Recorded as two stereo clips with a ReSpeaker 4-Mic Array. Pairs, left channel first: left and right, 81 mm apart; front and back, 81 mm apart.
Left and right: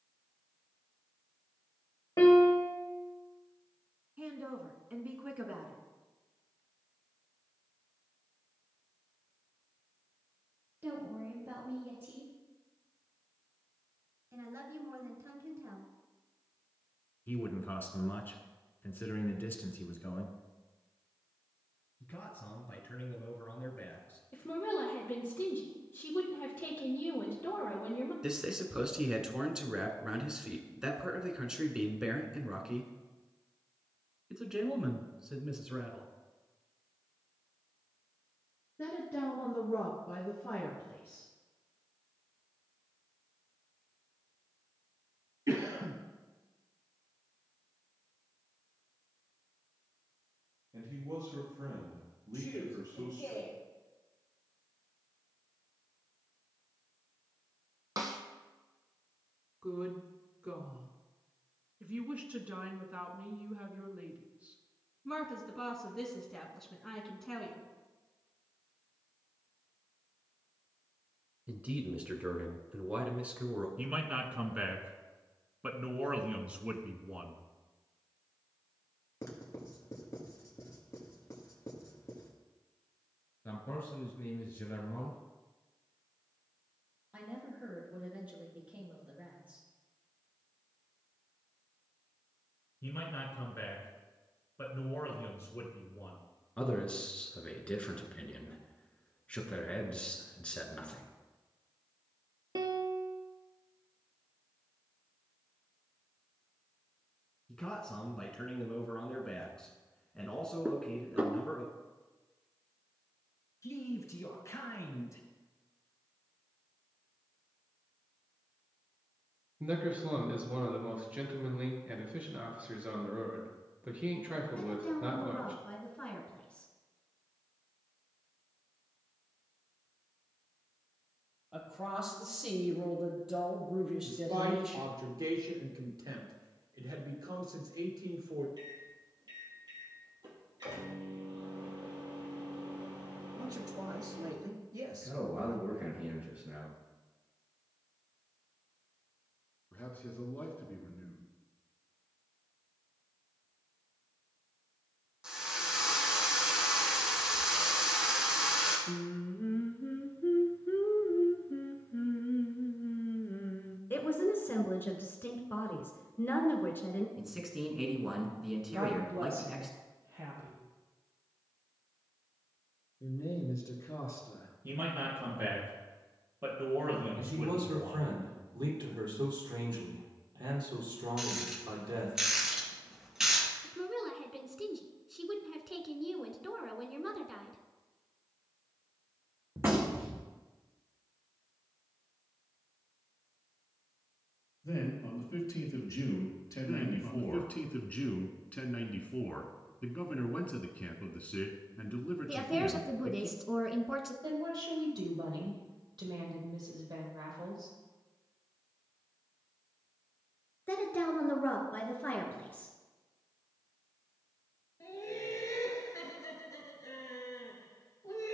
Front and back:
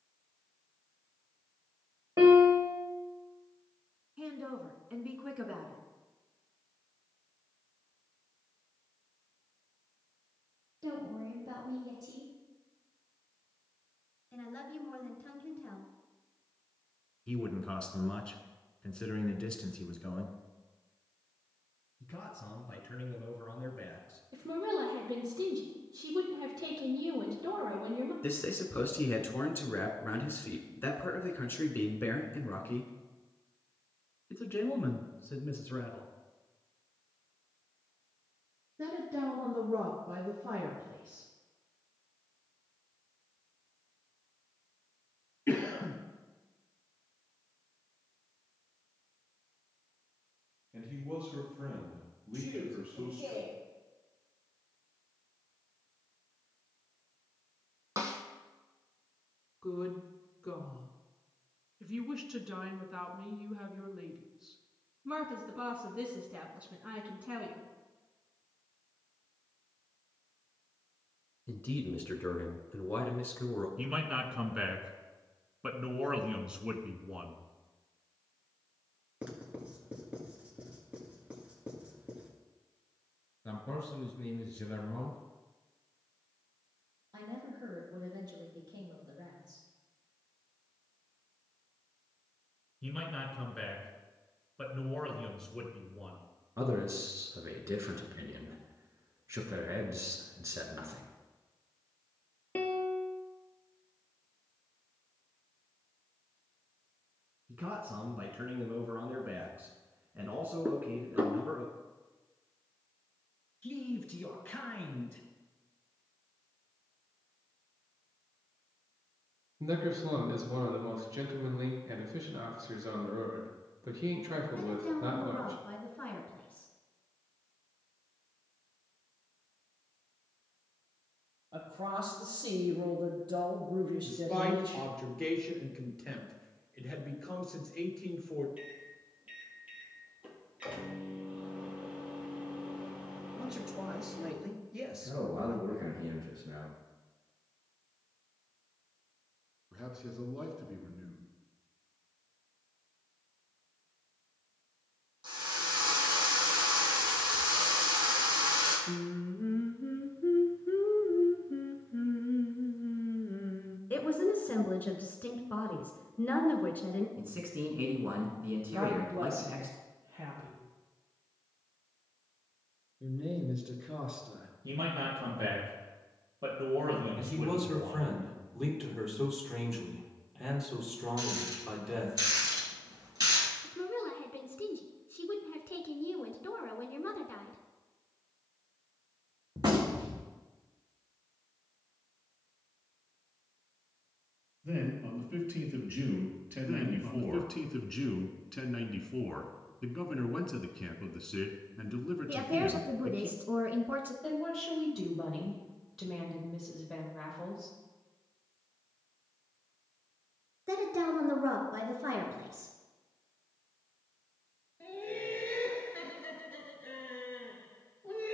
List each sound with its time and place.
2.2 s a piano: 135° left, 3 m
4.2 s a woman speaking: 120° right, 1.4 m
10.8 s a woman speaking: 145° right, 2.5 m
14.3 s a woman speaking: 60° right, 2 m
17.3 s a man speaking: 65° left, 1.2 m
22.0 s a man speaking: 50° left, 1.8 m
24.3 s a woman speaking: 155° left, 3.5 m
28.2 s a man speaking: 20° right, 1.2 m
34.3 s a man speaking: 15° right, 1.3 m
38.8 s a woman speaking: 145° left, 2 m
45.5 s a cough: 60° right, 2 m
50.7 s a man speaking: 110° right, 3 m
52.3 s a man speaking: 145° left, 3 m
58.0 s a snare drum: 130° right, 1.4 m
59.6 s a woman speaking: 50° right, 1.4 m
61.8 s a woman speaking: 105° right, 1.2 m
65.0 s a woman speaking: 170° left, 1.4 m
71.5 s a man speaking: 35° right, 1.4 m
73.8 s a man speaking: 120° right, 1.1 m
79.2 s writing: 115° left, 1.7 m
83.5 s a man speaking: 50° left, 1.5 m
87.1 s a woman speaking: 160° right, 4 m
92.8 s a man speaking: 75° left, 1.9 m
96.6 s a man speaking: 160° left, 1.6 m
102.5 s a piano: 65° right, 0.8 m
107.5 s a man speaking: 160° left, 1.2 m
110.7 s dishes clattering: 135° right, 1.2 m
113.6 s a man speaking: 70° left, 2 m
119.6 s a man speaking: 155° right, 2 m
124.5 s a woman speaking: 40° left, 1.8 m
131.5 s a woman speaking: 170° right, 3 m
134.1 s a man speaking: 80° right, 1.9 m
138.6 s a microwave: 110° right, 2.5 m
143.3 s a man speaking: 100° right, 2 m
144.9 s a man speaking: 155° right, 3.5 m
149.7 s a man speaking: 105° left, 1.8 m
155.2 s a drill: 165° right, 3 m
158.9 s singing: 40° left, 0.8 m
163.9 s a woman speaking: 50° left, 1.4 m
167.2 s a man speaking: 165° right, 1.5 m
168.7 s a woman speaking: 130° right, 4 m
173.0 s a man speaking: 105° left, 2 m
174.6 s a man speaking: 145° right, 4 m
177.2 s a man speaking: 95° right, 3.5 m
181.2 s a rattle: 170° right, 3 m
183.6 s a woman speaking: straight ahead, 1.1 m
189.6 s a gunshot: 145° right, 1.9 m
194.6 s a man speaking: 120° left, 3 m
196.7 s a man speaking: 70° left, 1.2 m
202.3 s a woman speaking: 170° right, 1.1 m
204.2 s a woman speaking: 90° right, 4 m
210.7 s a woman speaking: 150° left, 1.9 m
214.8 s laughter: 60° left, 1.7 m